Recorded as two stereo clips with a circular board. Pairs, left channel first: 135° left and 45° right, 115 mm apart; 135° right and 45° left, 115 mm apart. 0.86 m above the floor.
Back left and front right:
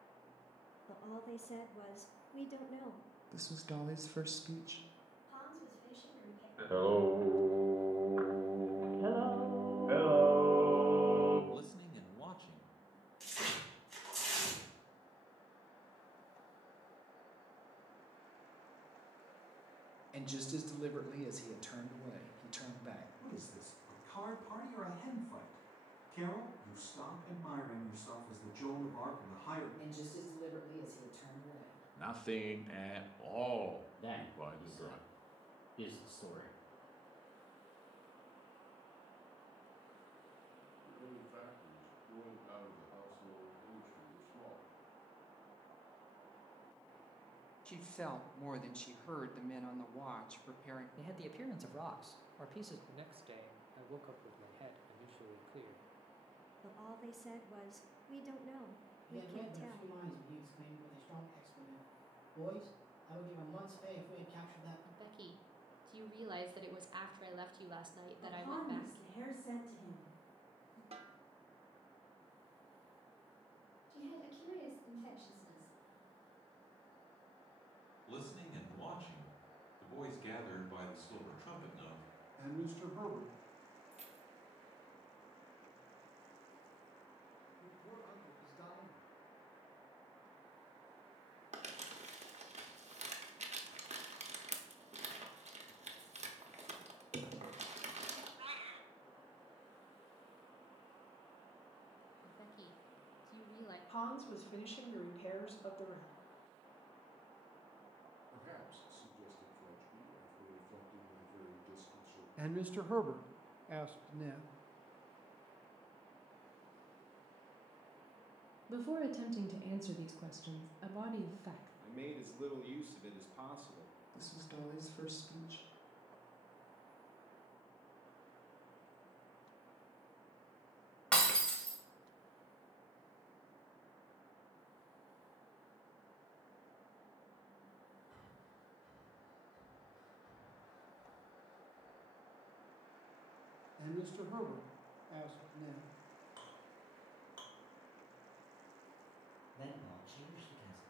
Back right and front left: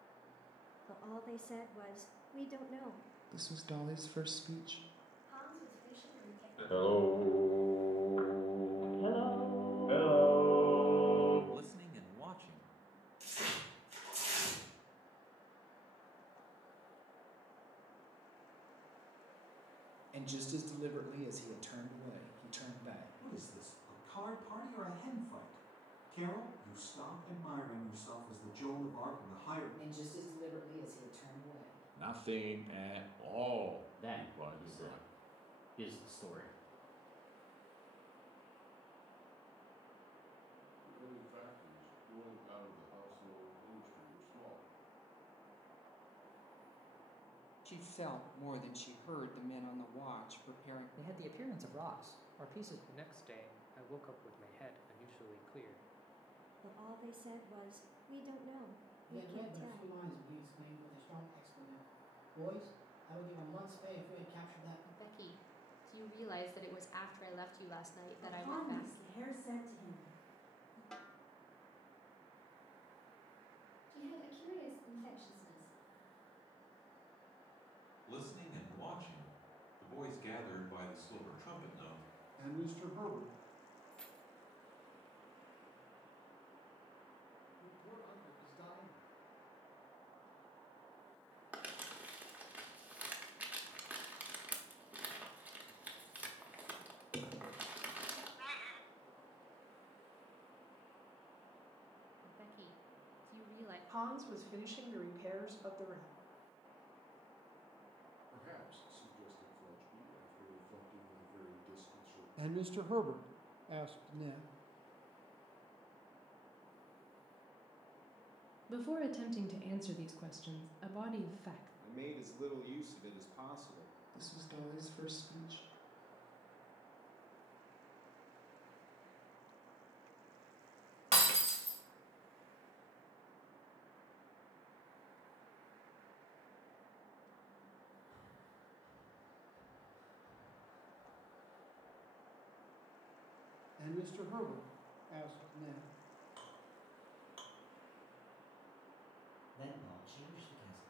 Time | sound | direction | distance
0.9 | a woman speaking | 145° left | 0.7 m
3.3 | a woman speaking | 10° left | 0.6 m
5.3 | a woman speaking | 120° left | 3.5 m
6.6 | singing | 110° right | 0.7 m
11.5 | a man speaking | 105° left | 0.6 m
13.2 | tearing paper | 50° left | 2 m
20.1 | a man speaking | 40° left | 0.9 m
23.2 | a man speaking | 170° right | 3.5 m
29.8 | a man speaking | 125° left | 3 m
32.0 | a man speaking | 55° left | 0.6 m
34.0 | a man speaking | 150° left | 0.7 m
40.9 | a man speaking | 25° left | 1.3 m
47.6 | a woman speaking | 145° right | 0.7 m
51.0 | a man speaking | 45° left | 0.7 m
52.9 | a man speaking | 55° right | 0.6 m
56.6 | a woman speaking | 45° left | 0.7 m
59.1 | a man speaking | 60° left | 1.5 m
64.8 | a woman speaking | 80° right | 0.6 m
68.2 | a woman speaking | 170° left | 2.5 m
70.9 | a snare drum | 50° right | 0.7 m
73.9 | a woman speaking | 150° left | 3.5 m
78.1 | a man speaking | 170° left | 2 m
82.4 | a man speaking | 20° left | 1.5 m
83.9 | keys jangling | 55° right | 0.6 m
87.6 | a man speaking | 170° right | 1.2 m
91.5 | crumpling | 30° right | 0.8 m
98.4 | a cat meowing | 45° right | 0.6 m
102.2 | a woman speaking | 105° left | 0.6 m
103.9 | a woman speaking | 105° left | 1.1 m
108.3 | a man speaking | 20° left | 2 m
112.4 | a man speaking | 30° left | 0.5 m
118.7 | a woman speaking | 40° right | 0.6 m
121.8 | a man speaking | 20° left | 0.9 m
124.1 | a woman speaking | 80° left | 1.2 m
131.1 | breaking glass | 55° left | 1.3 m
138.1 | breathing | 40° left | 1.0 m
143.8 | a man speaking | straight ahead | 1.2 m
146.4 | a clink | 5° left | 1.5 m
149.6 | a man speaking | 175° right | 3.5 m